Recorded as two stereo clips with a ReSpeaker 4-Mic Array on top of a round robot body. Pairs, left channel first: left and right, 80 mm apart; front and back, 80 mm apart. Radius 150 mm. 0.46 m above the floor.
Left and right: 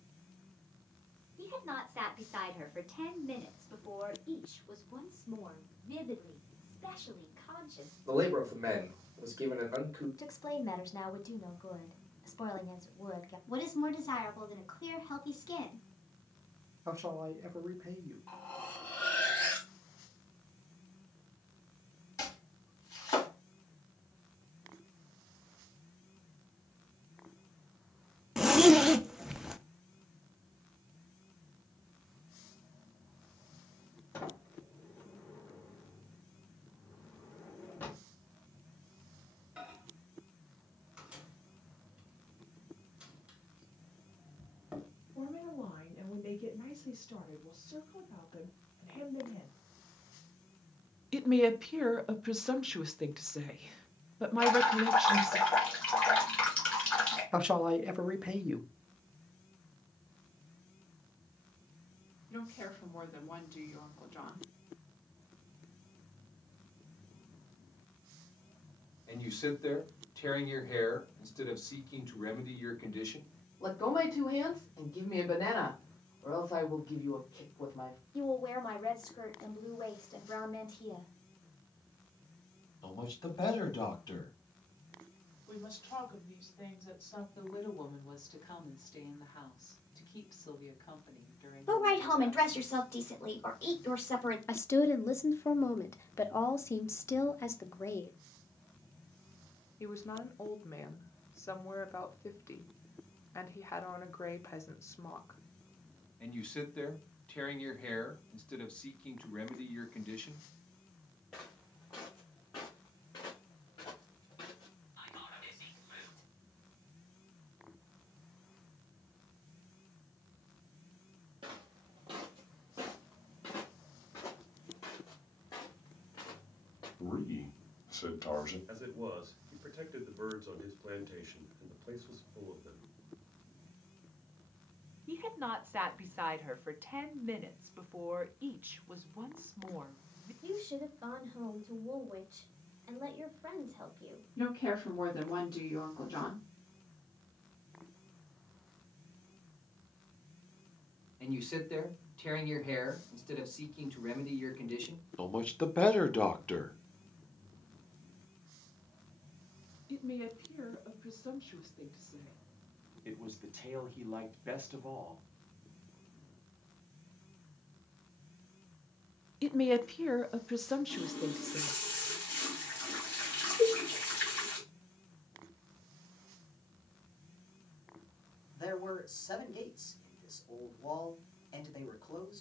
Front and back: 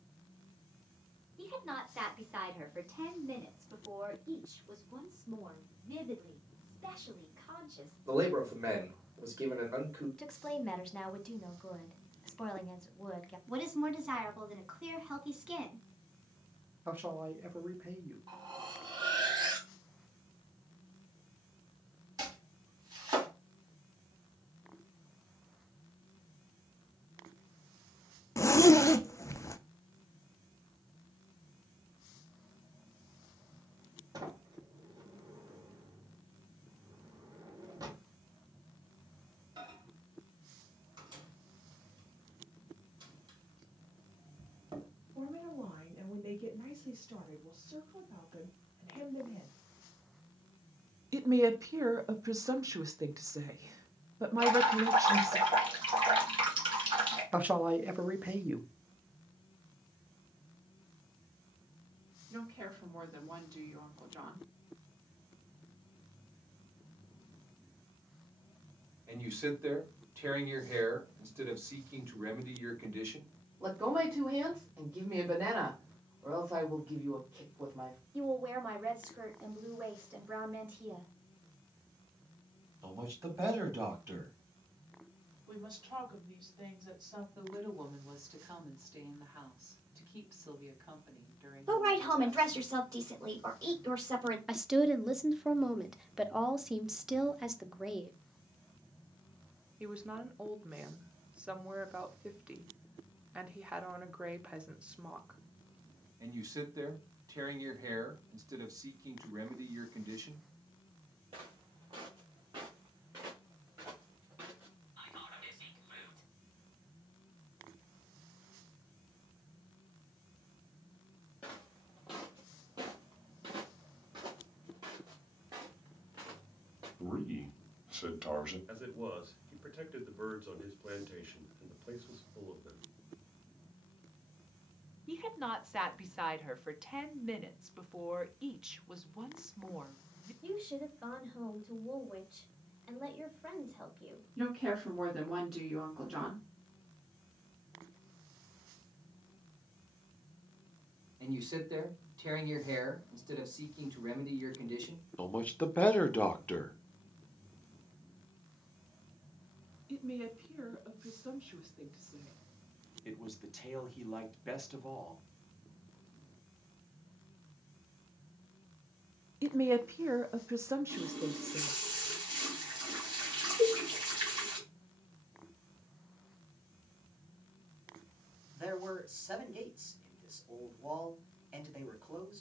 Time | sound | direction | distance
1.4 | a woman speaking | 95° right | 1.5 m
8.1 | a man speaking | 130° right | 1.4 m
10.2 | a woman speaking | 80° left | 1.1 m
13.5 | a woman speaking | 105° left | 1.6 m
16.9 | a man speaking | 125° right | 1.0 m
18.3 | cutlery clinking | 160° left | 1.3 m
22.2 | chopping | 140° left | 2 m
28.4 | a zipper | 10° right | 0.5 m
34.1 | a sliding door | 155° left | 1.1 m
39.6 | a microwave | 165° right | 1.5 m
45.1 | a woman speaking | 125° left | 2.5 m
51.1 | a woman speaking | 170° right | 0.8 m
54.4 | dripping | 165° left | 2.0 m
57.3 | a man speaking | 145° right | 0.7 m
62.3 | a woman speaking | 145° left | 1.9 m
69.1 | a man speaking | 125° left | 1.9 m
73.6 | a woman speaking | 120° left | 1.7 m
78.1 | a woman speaking | 120° left | 3 m
82.8 | a man speaking | 125° left | 2.5 m
85.5 | a woman speaking | 150° left | 3 m
87.3 | a woman speaking | 130° left | 3 m
91.7 | a woman speaking | 145° left | 2.5 m
94.5 | a woman speaking | 100° left | 0.8 m
99.8 | a woman speaking | 110° left | 0.9 m
106.2 | a man speaking | 160° left | 1.3 m
111.3 | footsteps | 175° left | 1.7 m
115.0 | whispering | 150° left | 3 m
121.4 | footsteps | 75° right | 1.0 m
127.0 | a man speaking | 105° left | 1.3 m
128.7 | a man speaking | 120° right | 1.6 m
135.1 | a woman speaking | 110° right | 0.8 m
140.4 | a woman speaking | 105° right | 1.5 m
144.4 | a woman speaking | 100° left | 1.7 m
151.2 | a man speaking | 160° left | 2 m
155.2 | a man speaking | 40° left | 0.8 m
159.9 | a woman speaking | 115° left | 2 m
163.1 | a man speaking | 90° right | 1.3 m
169.4 | a woman speaking | 175° left | 0.7 m
170.9 | a running tap | 150° left | 2.5 m
173.6 | a cowbell | 160° left | 2.0 m
178.5 | a man speaking | 110° left | 1.5 m